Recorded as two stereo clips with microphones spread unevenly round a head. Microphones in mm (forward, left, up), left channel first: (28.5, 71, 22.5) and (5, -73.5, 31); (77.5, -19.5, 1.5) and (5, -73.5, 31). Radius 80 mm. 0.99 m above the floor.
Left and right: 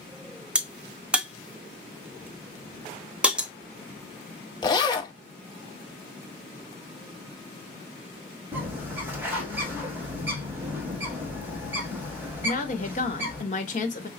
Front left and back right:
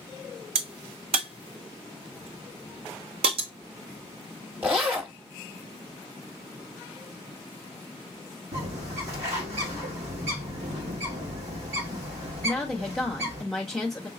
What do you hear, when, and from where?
0.6 s a crack: 175° left, 0.7 m
4.6 s a zipper: 145° left, 0.7 m
8.5 s a bird: 175° right, 2.5 m
12.4 s a woman speaking: 120° left, 1.5 m